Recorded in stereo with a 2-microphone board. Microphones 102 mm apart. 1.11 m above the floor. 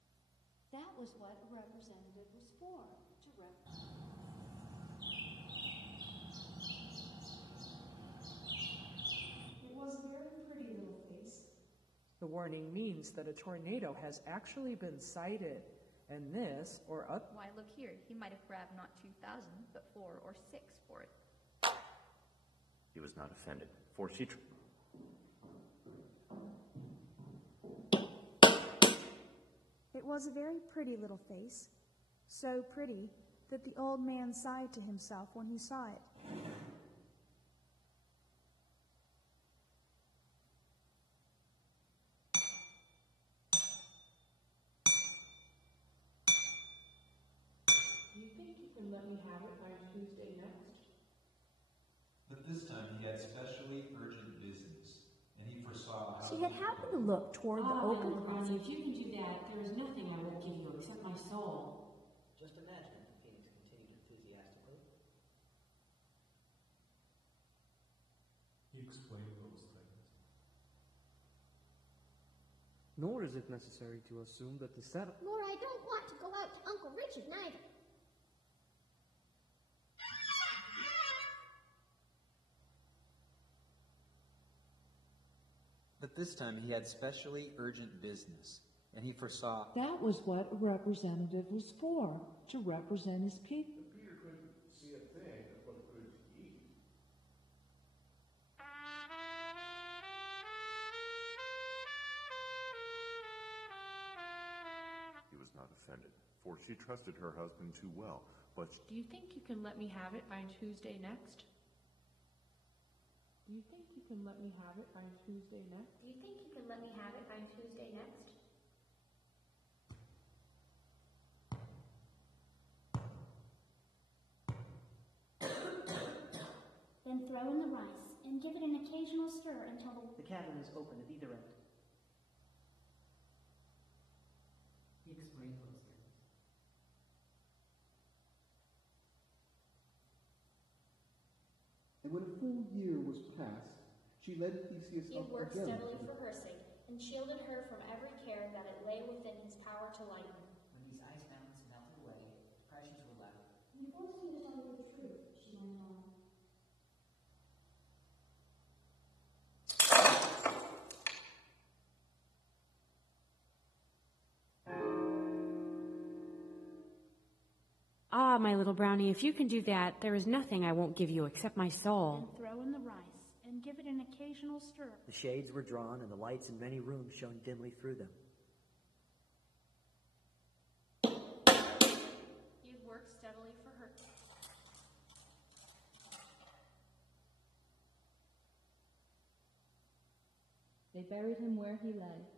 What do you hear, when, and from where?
0.7 s a woman speaking: 75° left (ahead or behind), 1.9 m; by 3.6 s 60° left (ahead or behind), 4 m
3.7 s a bird: 45° right (ahead or behind), 4 m
9.6 s a woman speaking: 70° right (ahead or behind), 10 m
12.2 s a woman speaking: 30° right (ahead or behind), 1.1 m
17.3 s a woman speaking: 5° right (ahead or behind), 1.8 m
21.6 s a clap: 60° right (ahead or behind), 0.7 m
22.9 s a man speaking: 20° right (ahead or behind), 1.1 m
24.5 s footsteps: 70° right (ahead or behind), 9 m; by 27.8 s 85° right, 12 m
27.9 s hammering: 50° left (ahead or behind), 0.7 m
29.9 s a woman speaking: 30° left (ahead or behind), 0.5 m
36.1 s a drawer: 80° right, 3.5 m
42.3 s hammering: 50° right (ahead or behind), 2.5 m
48.1 s a woman speaking: 80° right, 4 m
52.3 s a man speaking: 80° right, 8 m
56.2 s a woman speaking: 25° right (ahead or behind), 0.8 m
57.6 s a woman speaking: 90° right, 8 m
62.4 s a man speaking: 70° right (ahead or behind), 5 m
68.7 s a man speaking: 50° right (ahead or behind), 6.5 m
73.0 s a man speaking: 30° right (ahead or behind), 0.7 m
75.2 s a woman speaking: 40° right (ahead or behind), 1.1 m
80.0 s a squeak: 65° left (ahead or behind), 1.2 m
86.0 s a man speaking: 45° right (ahead or behind), 1.2 m
89.8 s a woman speaking: 80° left, 0.7 m
93.8 s a man speaking: 20° right (ahead or behind), 6 m
98.6 s a trumpet: 5° left (ahead or behind), 0.7 m
105.3 s a man speaking: 25° right (ahead or behind), 1.0 m
108.9 s a woman speaking: 5° right (ahead or behind), 1.9 m
113.5 s a woman speaking: 55° right (ahead or behind), 1.4 m
116.0 s a woman speaking: 20° left (ahead or behind), 5 m
119.9 s a thud: 45° left (ahead or behind), 2.5 m
125.4 s a cough: 45° right (ahead or behind), 7.5 m
127.0 s a woman speaking: 55° left (ahead or behind), 2.5 m
130.2 s a man speaking: 10° right (ahead or behind), 2 m
135.1 s a man speaking: 20° left (ahead or behind), 10 m
142.0 s a man speaking: 70° right (ahead or behind), 1.8 m
145.1 s a woman speaking: 70° left (ahead or behind), 4 m
150.7 s a man speaking: 45° left (ahead or behind), 7 m
153.7 s a woman speaking: 75° right (ahead or behind), 9.5 m
159.7 s breaking glass: 25° left (ahead or behind), 3.5 m
164.7 s a piano: 5° right (ahead or behind), 7 m
168.1 s a woman speaking: 20° left (ahead or behind), 0.5 m
172.1 s a woman speaking: 10° left (ahead or behind), 1.7 m
175.1 s a man speaking: 20° right (ahead or behind), 1.0 m
181.0 s hammering: 55° right (ahead or behind), 1.8 m
182.6 s a woman speaking: 5° right (ahead or behind), 3.5 m
184.0 s cutlery clinking: 80° left, 9 m
190.9 s a woman speaking: 75° right (ahead or behind), 1.3 m